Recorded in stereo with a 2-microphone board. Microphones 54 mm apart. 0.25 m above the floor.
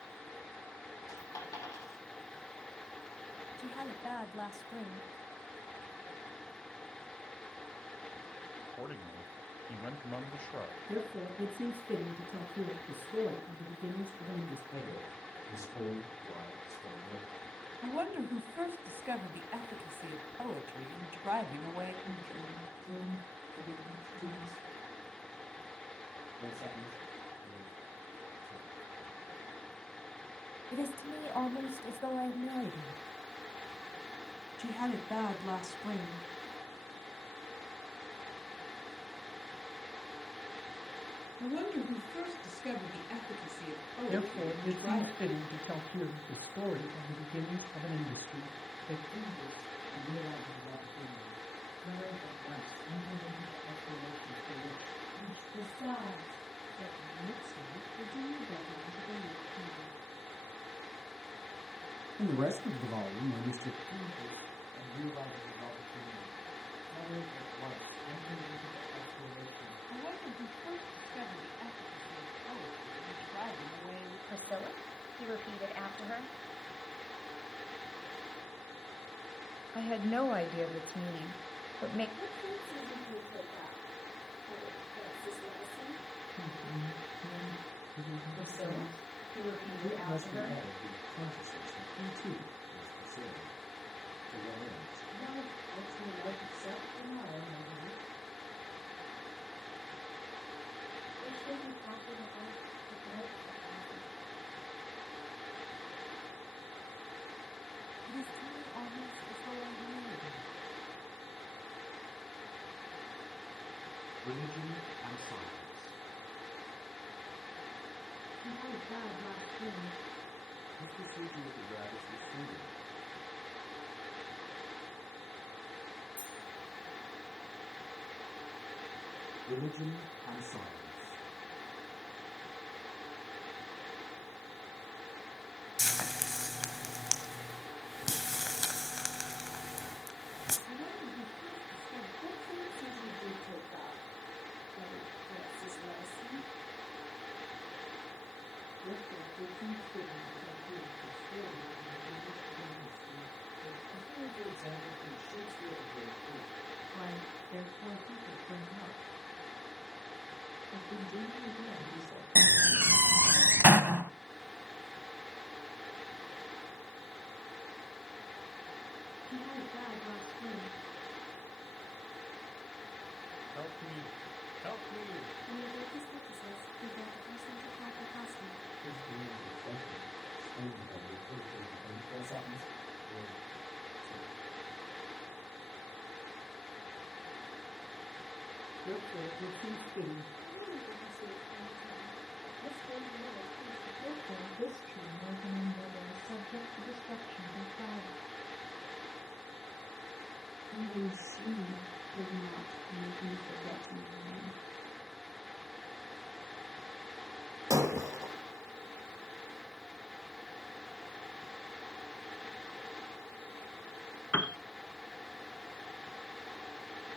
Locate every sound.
1.1 s a dropped coin: 80° left, 4.5 m
3.6 s a woman speaking: 5° left (ahead or behind), 1.2 m
8.8 s a man speaking: 20° left (ahead or behind), 0.9 m
10.9 s a woman speaking: 35° right (ahead or behind), 2.5 m
14.7 s a man speaking: 60° left (ahead or behind), 7 m
17.8 s a woman speaking: 40° right (ahead or behind), 1.6 m
22.0 s a man speaking: centre (ahead or behind), 6 m
26.4 s a man speaking: 60° left (ahead or behind), 6 m
30.7 s a woman speaking: 45° left (ahead or behind), 1.2 m
34.6 s a woman speaking: 5° left (ahead or behind), 1.8 m
41.4 s a woman speaking: 10° left (ahead or behind), 4.5 m
44.1 s a woman speaking: 25° right (ahead or behind), 1.3 m
49.1 s a man speaking: 15° right (ahead or behind), 4 m
55.5 s a woman speaking: centre (ahead or behind), 6.5 m
57.0 s a woman speaking: 10° left (ahead or behind), 4 m
62.2 s a man speaking: 55° right (ahead or behind), 1.6 m
63.9 s a man speaking: 30° left (ahead or behind), 2.5 m
69.9 s a woman speaking: 15° left (ahead or behind), 1.7 m
74.3 s a woman speaking: 20° left (ahead or behind), 1.2 m
79.7 s a woman speaking: 15° left (ahead or behind), 0.9 m
82.2 s a woman speaking: 40° left (ahead or behind), 9 m
86.4 s a man speaking: 5° right (ahead or behind), 3 m
88.4 s a woman speaking: 20° left (ahead or behind), 7 m
89.8 s a man speaking: 75° left (ahead or behind), 3.5 m
95.1 s a woman speaking: 50° left (ahead or behind), 8.5 m
101.2 s a woman speaking: 30° left (ahead or behind), 7 m
108.1 s a woman speaking: 45° left (ahead or behind), 2 m
114.2 s a man speaking: 15° left (ahead or behind), 2.5 m
118.4 s a woman speaking: 25° left (ahead or behind), 3 m
120.8 s a man speaking: 50° left (ahead or behind), 2.5 m
126.2 s cutlery clinking: 30° left (ahead or behind), 5.5 m
129.5 s a man speaking: 50° right (ahead or behind), 2.5 m
135.8 s frying: 5° left (ahead or behind), 1.4 m
140.7 s a woman speaking: 45° right (ahead or behind), 2.5 m
142.2 s a woman speaking: 40° left (ahead or behind), 9.5 m
148.8 s a woman speaking: 70° left (ahead or behind), 6.5 m
153.9 s a man speaking: 35° left (ahead or behind), 9 m
156.9 s a woman speaking: 35° right (ahead or behind), 2.5 m
160.7 s a woman speaking: 70° left (ahead or behind), 6.5 m
162.3 s a door slam: 35° right (ahead or behind), 1.0 m
169.3 s a woman speaking: 15° left (ahead or behind), 4 m
173.6 s a man speaking: centre (ahead or behind), 1.1 m
175.5 s a woman speaking: 50° left (ahead or behind), 3.5 m
178.8 s a man speaking: 60° left (ahead or behind), 8 m
182.1 s a man speaking: 45° left (ahead or behind), 9 m
188.8 s a woman speaking: 30° right (ahead or behind), 2.5 m
190.4 s a woman speaking: 55° left (ahead or behind), 10 m
194.0 s a woman speaking: 10° left (ahead or behind), 3 m
200.7 s a woman speaking: 55° left (ahead or behind), 6 m
207.7 s breaking glass: 75° right (ahead or behind), 1.7 m
214.3 s a piano: 35° left (ahead or behind), 0.8 m